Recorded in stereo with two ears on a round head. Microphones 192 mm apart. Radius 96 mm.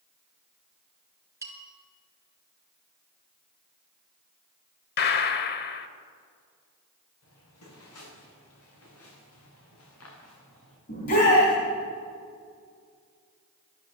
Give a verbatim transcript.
Yeah!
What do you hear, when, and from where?
1.4 s a bell: 15° right (ahead or behind), 2.0 m
5.0 s a gunshot: 55° left (ahead or behind), 0.8 m
7.2 s footsteps: 80° left, 6 m; by 10.8 s 60° left (ahead or behind), 6 m
10.9 s a shout: 45° left (ahead or behind), 3.5 m